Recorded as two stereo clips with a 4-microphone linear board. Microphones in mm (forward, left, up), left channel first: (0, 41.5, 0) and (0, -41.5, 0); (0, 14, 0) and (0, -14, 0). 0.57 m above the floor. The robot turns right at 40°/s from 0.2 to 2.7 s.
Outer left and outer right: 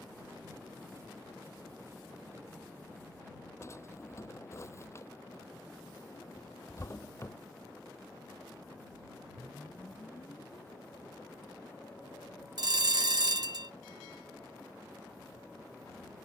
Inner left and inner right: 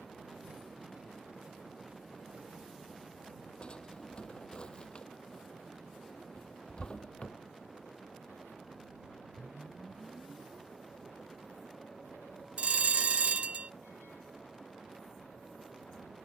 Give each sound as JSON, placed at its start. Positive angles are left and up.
{"t": 3.6, "sound": "a drawer", "side_deg": 35}
{"t": 9.4, "sound": "a whoosh", "side_deg": 45}
{"t": 12.6, "sound": "a bell", "side_deg": -55}